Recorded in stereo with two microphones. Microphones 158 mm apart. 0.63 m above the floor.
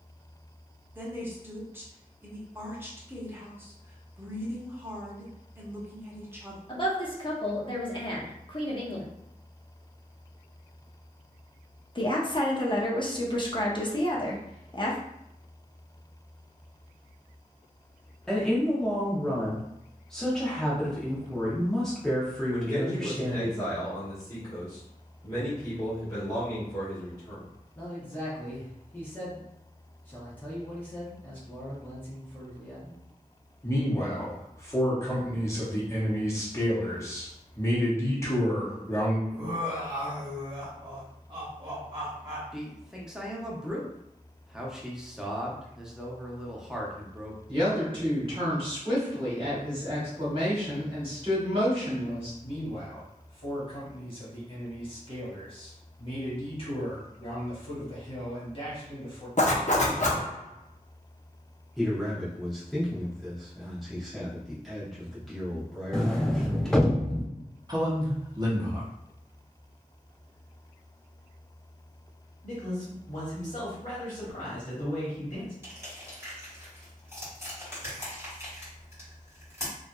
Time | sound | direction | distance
0.9 | a woman speaking | 15° right (ahead or behind) | 0.9 m
6.7 | a woman speaking | 35° left (ahead or behind) | 0.9 m
11.9 | a woman speaking | 30° left (ahead or behind) | 0.6 m
18.3 | a woman speaking | 5° left (ahead or behind) | 0.8 m
22.5 | a man speaking | 25° left (ahead or behind) | 1.3 m
27.8 | a man speaking | 10° left (ahead or behind) | 1.0 m
33.6 | a man speaking | 20° left (ahead or behind) | 1.0 m
39.3 | laughter | 35° right (ahead or behind) | 1.4 m
42.5 | a man speaking | 5° right (ahead or behind) | 0.7 m
47.5 | a woman speaking | 35° right (ahead or behind) | 1.7 m
52.4 | a man speaking | 40° left (ahead or behind) | 1.5 m
59.4 | a zipper | 55° left (ahead or behind) | 0.6 m
61.8 | a man speaking | centre (ahead or behind) | 0.9 m
65.9 | a sliding door | 5° left (ahead or behind) | 0.6 m
67.7 | a man speaking | 30° right (ahead or behind) | 0.9 m
72.4 | a man speaking | 50° left (ahead or behind) | 1.1 m
75.6 | crushing | 20° right (ahead or behind) | 1.9 m